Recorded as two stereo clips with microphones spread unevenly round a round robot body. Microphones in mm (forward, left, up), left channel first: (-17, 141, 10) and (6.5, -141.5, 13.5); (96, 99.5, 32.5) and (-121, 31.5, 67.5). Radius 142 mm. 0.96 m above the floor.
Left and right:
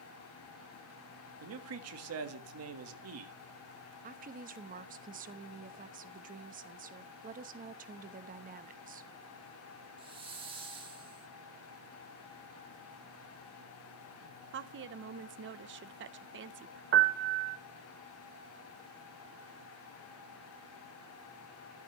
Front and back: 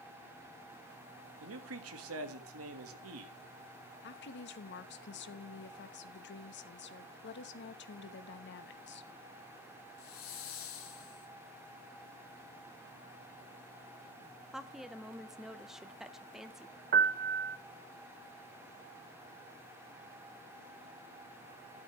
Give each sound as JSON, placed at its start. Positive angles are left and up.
{"t": 1.4, "sound": "a man speaking", "azimuth_deg": -125, "distance_m": 1.5}
{"t": 4.0, "sound": "a woman speaking", "azimuth_deg": -20, "distance_m": 1.0}
{"t": 10.0, "sound": "a hiss", "azimuth_deg": -10, "distance_m": 2.5}
{"t": 14.5, "sound": "a woman speaking", "azimuth_deg": -65, "distance_m": 0.7}
{"t": 16.9, "sound": "a piano", "azimuth_deg": -120, "distance_m": 0.6}